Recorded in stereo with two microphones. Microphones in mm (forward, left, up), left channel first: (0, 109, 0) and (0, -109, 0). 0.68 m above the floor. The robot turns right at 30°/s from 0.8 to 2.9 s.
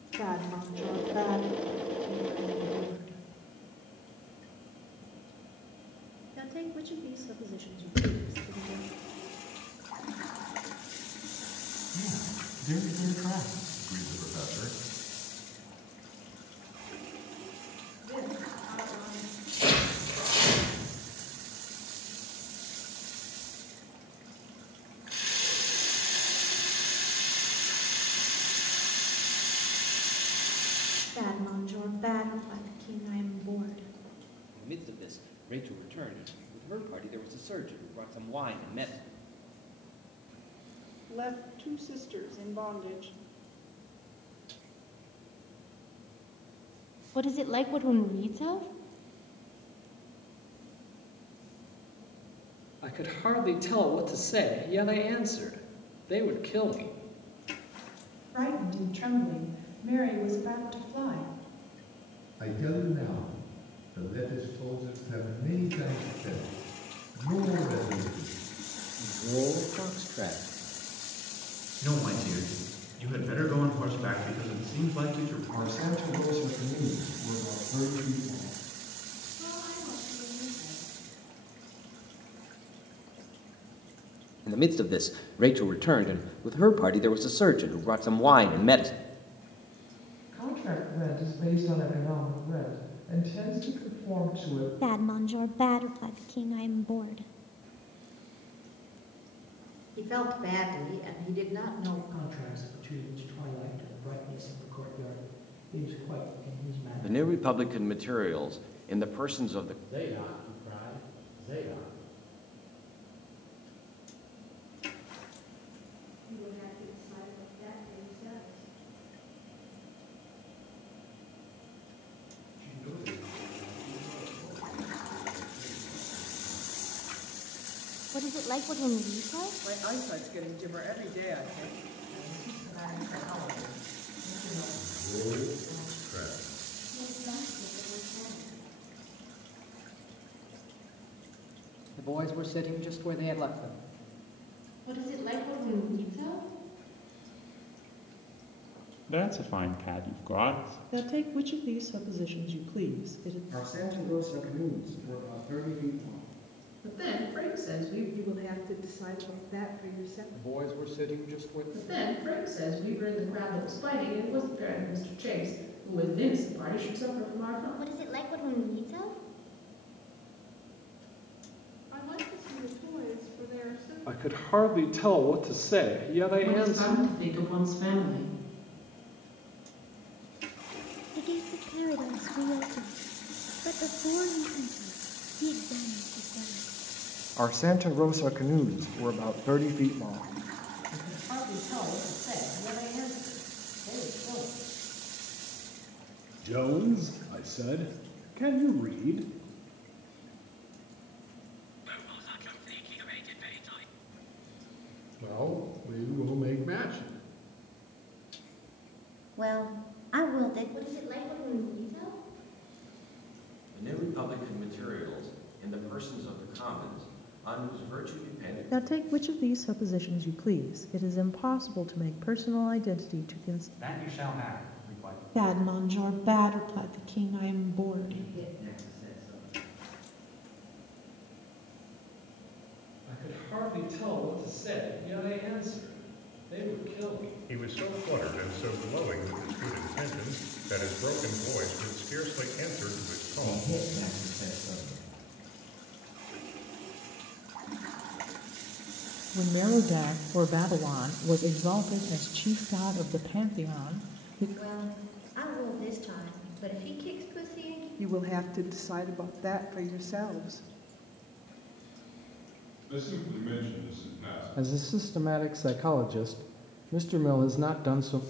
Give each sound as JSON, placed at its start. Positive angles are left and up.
{"t": 0.2, "sound": "a woman speaking", "azimuth_deg": -175, "distance_m": 1.8}
{"t": 6.4, "sound": "a woman speaking", "side_deg": -50, "distance_m": 1.8}
{"t": 8.0, "sound": "a thud", "side_deg": 70, "distance_m": 0.9}
{"t": 11.9, "sound": "a man speaking", "side_deg": 0, "distance_m": 4.0}
{"t": 18.0, "sound": "a woman speaking", "side_deg": -80, "distance_m": 7.5}
{"t": 19.5, "sound": "tearing paper", "side_deg": -20, "distance_m": 5.5}
{"t": 25.1, "sound": "a running tap", "side_deg": -70, "distance_m": 1.8}
{"t": 31.1, "sound": "a woman speaking", "side_deg": -65, "distance_m": 2.5}
{"t": 34.5, "sound": "a man speaking", "side_deg": -35, "distance_m": 1.4}
{"t": 41.1, "sound": "a woman speaking", "side_deg": -30, "distance_m": 1.6}
{"t": 47.1, "sound": "a woman speaking", "side_deg": 25, "distance_m": 0.8}
{"t": 52.8, "sound": "a man speaking", "side_deg": 45, "distance_m": 1.4}
{"t": 58.3, "sound": "a woman speaking", "side_deg": -50, "distance_m": 4.5}
{"t": 62.4, "sound": "a man speaking", "side_deg": -15, "distance_m": 6.5}
{"t": 69.0, "sound": "a man speaking", "side_deg": -20, "distance_m": 1.1}
{"t": 71.8, "sound": "a man speaking", "side_deg": 0, "distance_m": 6.5}
{"t": 75.5, "sound": "a man speaking", "side_deg": -25, "distance_m": 5.0}
{"t": 79.4, "sound": "a woman speaking", "side_deg": -65, "distance_m": 7.0}
{"t": 84.5, "sound": "a man speaking", "side_deg": 20, "distance_m": 0.6}
{"t": 90.3, "sound": "a woman speaking", "side_deg": 5, "distance_m": 4.0}
{"t": 94.8, "sound": "a woman speaking", "side_deg": 25, "distance_m": 0.5}
{"t": 100.0, "sound": "a woman speaking", "side_deg": -55, "distance_m": 2.5}
{"t": 102.1, "sound": "a man speaking", "side_deg": -25, "distance_m": 5.5}
{"t": 107.0, "sound": "a man speaking", "side_deg": -5, "distance_m": 0.8}
{"t": 109.9, "sound": "a man speaking", "side_deg": -30, "distance_m": 3.0}
{"t": 116.3, "sound": "a woman speaking", "side_deg": -80, "distance_m": 8.5}
{"t": 122.6, "sound": "a man speaking", "side_deg": -55, "distance_m": 7.5}
{"t": 128.1, "sound": "a woman speaking", "side_deg": 20, "distance_m": 0.6}
{"t": 129.6, "sound": "a woman speaking", "side_deg": -55, "distance_m": 1.5}
{"t": 132.1, "sound": "a man speaking", "side_deg": -70, "distance_m": 4.5}
{"t": 134.8, "sound": "a man speaking", "side_deg": 50, "distance_m": 4.0}
{"t": 136.9, "sound": "a woman speaking", "side_deg": -50, "distance_m": 7.5}
{"t": 142.0, "sound": "a man speaking", "side_deg": 20, "distance_m": 1.5}
{"t": 144.9, "sound": "a woman speaking", "side_deg": -40, "distance_m": 4.5}
{"t": 149.1, "sound": "a man speaking", "side_deg": 30, "distance_m": 0.8}
{"t": 150.9, "sound": "a woman speaking", "side_deg": -30, "distance_m": 1.2}
{"t": 153.5, "sound": "a man speaking", "side_deg": -50, "distance_m": 9.0}
{"t": 156.8, "sound": "a woman speaking", "side_deg": -80, "distance_m": 7.5}
{"t": 158.1, "sound": "a woman speaking", "side_deg": -55, "distance_m": 2.0}
{"t": 160.3, "sound": "a man speaking", "side_deg": 45, "distance_m": 1.3}
{"t": 161.7, "sound": "a woman speaking", "side_deg": -75, "distance_m": 8.0}
{"t": 167.8, "sound": "a woman speaking", "side_deg": 50, "distance_m": 1.6}
{"t": 171.9, "sound": "a woman speaking", "side_deg": -65, "distance_m": 1.8}
{"t": 174.1, "sound": "a man speaking", "side_deg": 10, "distance_m": 1.0}
{"t": 176.4, "sound": "a woman speaking", "side_deg": -75, "distance_m": 7.5}
{"t": 181.2, "sound": "a woman speaking", "side_deg": 55, "distance_m": 0.9}
{"t": 187.4, "sound": "a man speaking", "side_deg": 10, "distance_m": 0.7}
{"t": 190.9, "sound": "a man speaking", "side_deg": -10, "distance_m": 5.5}
{"t": 196.4, "sound": "a man speaking", "side_deg": -50, "distance_m": 0.7}
{"t": 201.9, "sound": "whispering", "side_deg": 55, "distance_m": 1.0}
{"t": 205.2, "sound": "a man speaking", "side_deg": -65, "distance_m": 2.0}
{"t": 209.4, "sound": "a woman speaking", "side_deg": -55, "distance_m": 1.3}
{"t": 210.7, "sound": "a woman speaking", "side_deg": -45, "distance_m": 3.0}
{"t": 213.8, "sound": "a man speaking", "side_deg": -75, "distance_m": 4.0}
{"t": 218.7, "sound": "a woman speaking", "side_deg": 15, "distance_m": 0.5}
{"t": 223.8, "sound": "a man speaking", "side_deg": 5, "distance_m": 5.0}
{"t": 225.3, "sound": "a woman speaking", "side_deg": -25, "distance_m": 0.9}
{"t": 228.1, "sound": "a man speaking", "side_deg": -75, "distance_m": 9.0}
{"t": 233.1, "sound": "a man speaking", "side_deg": -60, "distance_m": 9.0}
{"t": 237.5, "sound": "a man speaking", "side_deg": 60, "distance_m": 3.0}
{"t": 243.4, "sound": "a man speaking", "side_deg": -25, "distance_m": 4.0}
{"t": 249.3, "sound": "a woman speaking", "side_deg": -25, "distance_m": 0.8}
{"t": 254.6, "sound": "a woman speaking", "side_deg": 40, "distance_m": 3.0}
{"t": 258.0, "sound": "a woman speaking", "side_deg": -15, "distance_m": 1.0}
{"t": 262.9, "sound": "a man speaking", "side_deg": -70, "distance_m": 6.5}
{"t": 264.6, "sound": "a man speaking", "side_deg": -20, "distance_m": 0.6}